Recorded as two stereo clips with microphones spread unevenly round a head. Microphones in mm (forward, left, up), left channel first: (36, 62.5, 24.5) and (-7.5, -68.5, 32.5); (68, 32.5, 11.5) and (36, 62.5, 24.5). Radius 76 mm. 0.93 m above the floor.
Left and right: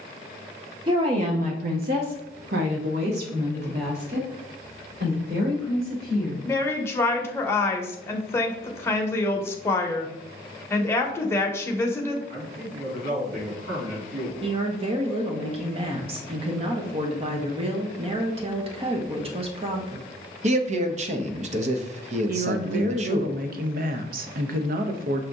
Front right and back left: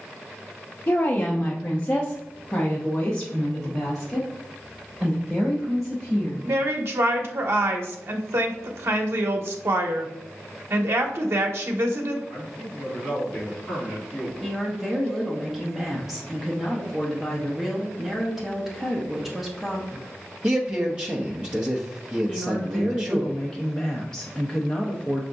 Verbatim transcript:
"Here I am, my Princess," cried a voice from under the basket, and the fairy prince appeared. Mary dried her eyes and thanked the kindly old squire, and after that she visited. I'm thinking of developing a permanent field. He earned very little making maps and could not afford to buy the real narrow-tailed coat which was proper. He appeared changed, as if he had he suddenly matured. He earned very little making maps and could not afford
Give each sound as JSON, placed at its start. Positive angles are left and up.
{"t": 0.9, "sound": "a woman speaking", "azimuth_deg": -50, "distance_m": 0.6}
{"t": 6.5, "sound": "a woman speaking", "azimuth_deg": 135, "distance_m": 0.9}
{"t": 12.3, "sound": "a man speaking", "azimuth_deg": -105, "distance_m": 2.5}
{"t": 14.4, "sound": "a woman speaking", "azimuth_deg": -120, "distance_m": 0.9}
{"t": 20.4, "sound": "a man speaking", "azimuth_deg": -145, "distance_m": 0.6}
{"t": 22.3, "sound": "a woman speaking", "azimuth_deg": -110, "distance_m": 0.6}